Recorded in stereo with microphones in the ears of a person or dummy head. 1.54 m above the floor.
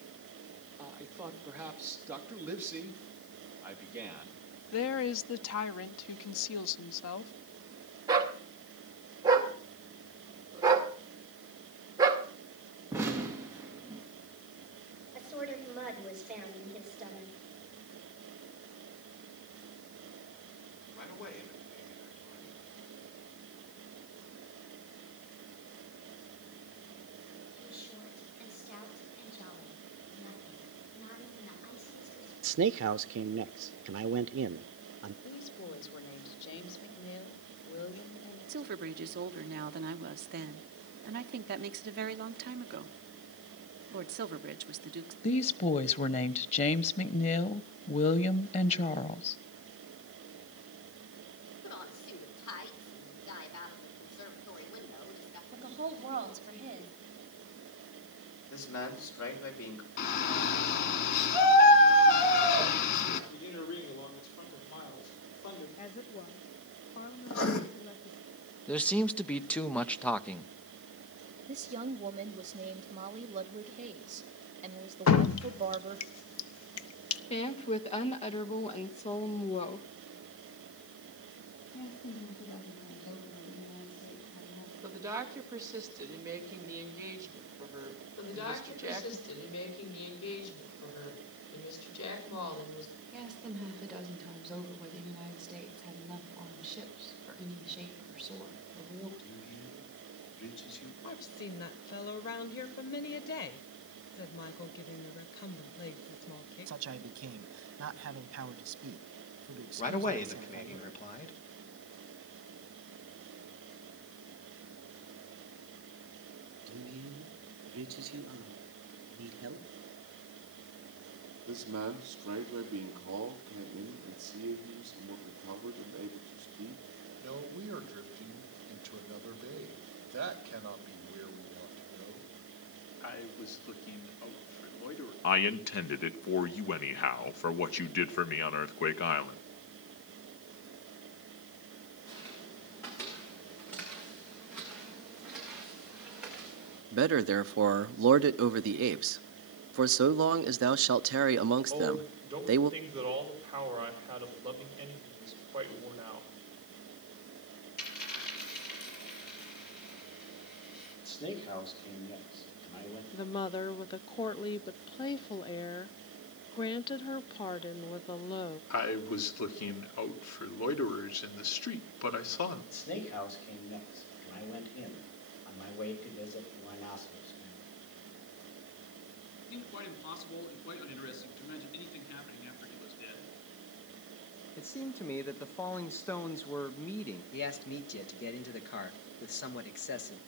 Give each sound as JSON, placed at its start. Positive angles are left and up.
{"t": 0.8, "sound": "a man speaking", "side_deg": -10, "distance_m": 3.0}
{"t": 4.7, "sound": "a woman speaking", "side_deg": 75, "distance_m": 0.8}
{"t": 8.1, "sound": "a dog barking", "side_deg": -20, "distance_m": 2.0}
{"t": 12.9, "sound": "an explosion", "side_deg": -10, "distance_m": 2.5}
{"t": 15.1, "sound": "a woman speaking", "side_deg": 0, "distance_m": 7.0}
{"t": 20.9, "sound": "a man speaking", "side_deg": 60, "distance_m": 5.5}
{"t": 27.6, "sound": "a woman speaking", "side_deg": 45, "distance_m": 8.0}
{"t": 32.4, "sound": "a man speaking", "side_deg": -60, "distance_m": 0.6}
{"t": 35.2, "sound": "a woman speaking", "side_deg": 65, "distance_m": 2.5}
{"t": 38.5, "sound": "a woman speaking", "side_deg": -50, "distance_m": 1.0}
{"t": 45.2, "sound": "a woman speaking", "side_deg": 35, "distance_m": 1.1}
{"t": 51.6, "sound": "a woman speaking", "side_deg": 85, "distance_m": 5.0}
{"t": 55.5, "sound": "a woman speaking", "side_deg": -35, "distance_m": 4.0}
{"t": 58.5, "sound": "a man speaking", "side_deg": 80, "distance_m": 5.0}
{"t": 60.0, "sound": "a shout", "side_deg": 55, "distance_m": 3.5}
{"t": 63.3, "sound": "a man speaking", "side_deg": 85, "distance_m": 4.0}
{"t": 65.8, "sound": "a woman speaking", "side_deg": 40, "distance_m": 1.2}
{"t": 67.3, "sound": "writing", "side_deg": 70, "distance_m": 3.5}
{"t": 68.7, "sound": "a man speaking", "side_deg": 10, "distance_m": 0.8}
{"t": 71.5, "sound": "a woman speaking", "side_deg": -30, "distance_m": 1.6}
{"t": 75.1, "sound": "dripping", "side_deg": 75, "distance_m": 1.0}
{"t": 77.3, "sound": "a woman speaking", "side_deg": 35, "distance_m": 1.4}
{"t": 81.7, "sound": "a woman speaking", "side_deg": 65, "distance_m": 4.5}
{"t": 84.8, "sound": "a woman speaking", "side_deg": -10, "distance_m": 3.0}
{"t": 88.2, "sound": "a woman speaking", "side_deg": 90, "distance_m": 7.0}
{"t": 93.1, "sound": "a woman speaking", "side_deg": 0, "distance_m": 5.5}
{"t": 99.2, "sound": "a man speaking", "side_deg": 65, "distance_m": 2.5}
{"t": 101.0, "sound": "a woman speaking", "side_deg": 50, "distance_m": 1.4}
{"t": 106.7, "sound": "a man speaking", "side_deg": -75, "distance_m": 1.4}
{"t": 109.8, "sound": "a man speaking", "side_deg": 40, "distance_m": 2.0}
{"t": 116.7, "sound": "a man speaking", "side_deg": -75, "distance_m": 3.0}
{"t": 121.5, "sound": "a man speaking", "side_deg": -75, "distance_m": 3.0}
{"t": 127.2, "sound": "a man speaking", "side_deg": -55, "distance_m": 3.0}
{"t": 133.0, "sound": "a man speaking", "side_deg": 85, "distance_m": 2.5}
{"t": 135.2, "sound": "a man speaking", "side_deg": 55, "distance_m": 1.1}
{"t": 142.1, "sound": "footsteps", "side_deg": 20, "distance_m": 6.0}
{"t": 146.9, "sound": "a man speaking", "side_deg": -65, "distance_m": 0.7}
{"t": 151.7, "sound": "a man speaking", "side_deg": -25, "distance_m": 4.5}
{"t": 157.8, "sound": "a dropped coin", "side_deg": 50, "distance_m": 6.5}
{"t": 161.1, "sound": "a man speaking", "side_deg": 30, "distance_m": 4.5}
{"t": 163.1, "sound": "a woman speaking", "side_deg": 20, "distance_m": 0.6}
{"t": 168.7, "sound": "a man speaking", "side_deg": 80, "distance_m": 2.0}
{"t": 172.7, "sound": "a man speaking", "side_deg": 70, "distance_m": 7.5}
{"t": 179.5, "sound": "a man speaking", "side_deg": 60, "distance_m": 4.5}
{"t": 184.6, "sound": "a man speaking", "side_deg": 10, "distance_m": 0.9}
{"t": 187.3, "sound": "a man speaking", "side_deg": 55, "distance_m": 1.8}